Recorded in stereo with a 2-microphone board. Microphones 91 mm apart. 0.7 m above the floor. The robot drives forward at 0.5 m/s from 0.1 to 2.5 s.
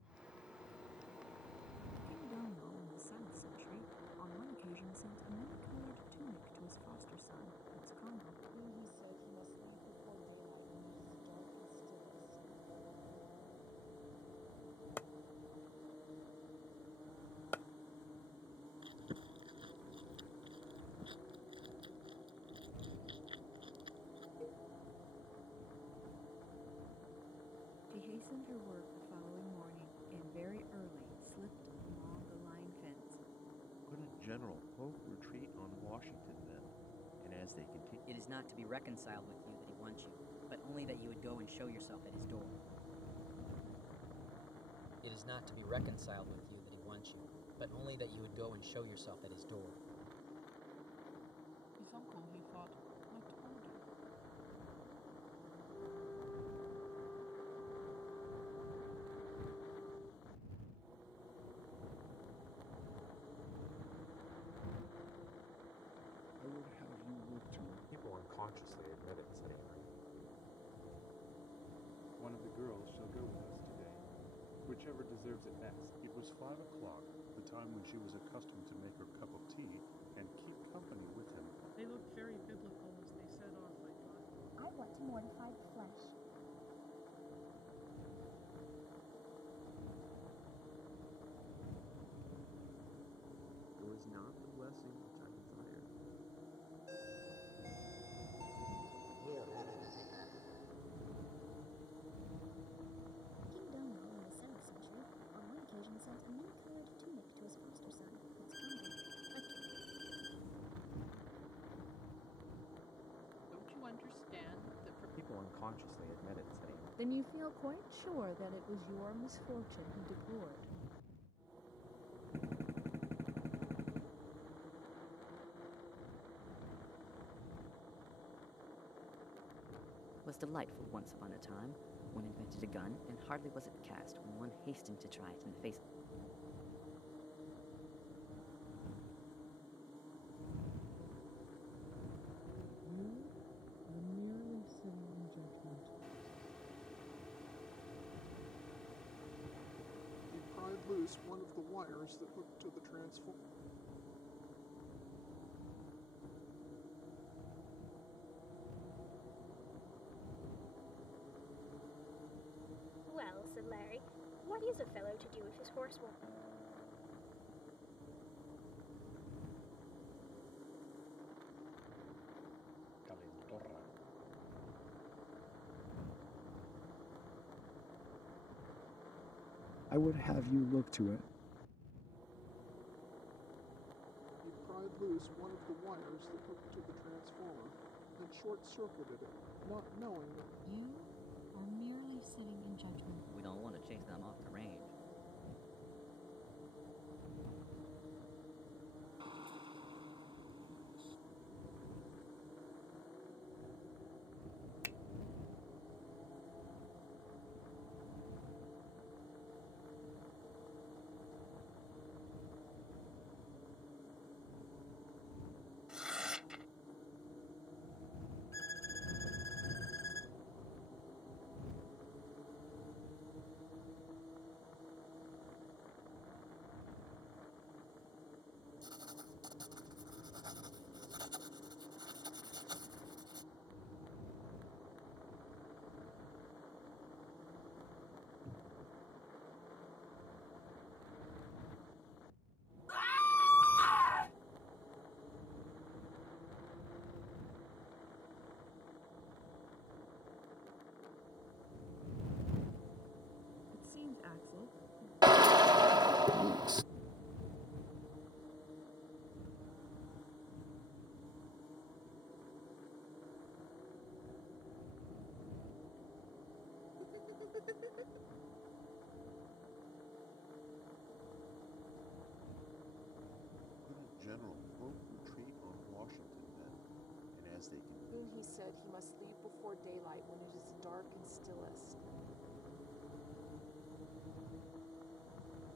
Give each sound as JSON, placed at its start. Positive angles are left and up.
{"t": 2.1, "sound": "a woman speaking", "side_deg": 25}
{"t": 8.5, "sound": "a woman speaking", "side_deg": -55}
{"t": 15.0, "sound": "chopping", "side_deg": 25}
{"t": 18.8, "sound": "chewing", "side_deg": -80}
{"t": 24.4, "sound": "a cowbell", "side_deg": 5}
{"t": 27.9, "sound": "a woman speaking", "side_deg": -20}
{"t": 33.9, "sound": "a man speaking", "side_deg": 20}
{"t": 38.1, "sound": "a man speaking", "side_deg": -30}
{"t": 45.0, "sound": "a man speaking", "side_deg": -60}
{"t": 51.8, "sound": "a woman speaking", "side_deg": -20}
{"t": 55.7, "sound": "a flute", "side_deg": 20}
{"t": 66.4, "sound": "a man speaking", "side_deg": -20}
{"t": 67.9, "sound": "a man speaking", "side_deg": 45}
{"t": 72.2, "sound": "a man speaking", "side_deg": 30}
{"t": 76.0, "sound": "a man speaking", "side_deg": -55}
{"t": 81.8, "sound": "a woman speaking", "side_deg": -10}
{"t": 84.6, "sound": "a woman speaking", "side_deg": -50}
{"t": 93.8, "sound": "a man speaking", "side_deg": -40}
{"t": 96.9, "sound": "a doorbell", "side_deg": -35}
{"t": 103.5, "sound": "a woman speaking", "side_deg": -55}
{"t": 108.5, "sound": "a violin", "side_deg": 0}
{"t": 113.5, "sound": "a woman speaking", "side_deg": 5}
{"t": 115.2, "sound": "a man speaking", "side_deg": 30}
{"t": 117.0, "sound": "a woman speaking", "side_deg": -45}
{"t": 122.3, "sound": "a gunshot", "side_deg": -30}
{"t": 130.2, "sound": "a man speaking", "side_deg": -5}
{"t": 142.8, "sound": "a woman speaking", "side_deg": -55}
{"t": 146.0, "sound": "a hiss", "side_deg": 10}
{"t": 150.3, "sound": "a woman speaking", "side_deg": 40}
{"t": 163.1, "sound": "a woman speaking", "side_deg": 15}
{"t": 166.2, "sound": "a guitar", "side_deg": 25}
{"t": 173.1, "sound": "a man speaking", "side_deg": 5}
{"t": 179.9, "sound": "a man speaking", "side_deg": 35}
{"t": 184.4, "sound": "a woman speaking", "side_deg": -60}
{"t": 190.7, "sound": "a woman speaking", "side_deg": -75}
{"t": 193.3, "sound": "a man speaking", "side_deg": -5}
{"t": 199.2, "sound": "a drill", "side_deg": -70}
{"t": 204.8, "sound": "a finger snap", "side_deg": -30}
{"t": 215.9, "sound": "tearing paper", "side_deg": -10}
{"t": 218.5, "sound": "a violin", "side_deg": 35}
{"t": 228.8, "sound": "writing", "side_deg": -55}
{"t": 238.4, "sound": "a cupboard door", "side_deg": -40}
{"t": 242.9, "sound": "a scream", "side_deg": 20}
{"t": 253.7, "sound": "a woman speaking", "side_deg": -25}
{"t": 255.2, "sound": "a drill", "side_deg": -50}
{"t": 267.0, "sound": "laughter", "side_deg": -55}
{"t": 273.8, "sound": "a man speaking", "side_deg": -50}
{"t": 278.1, "sound": "a woman speaking", "side_deg": -45}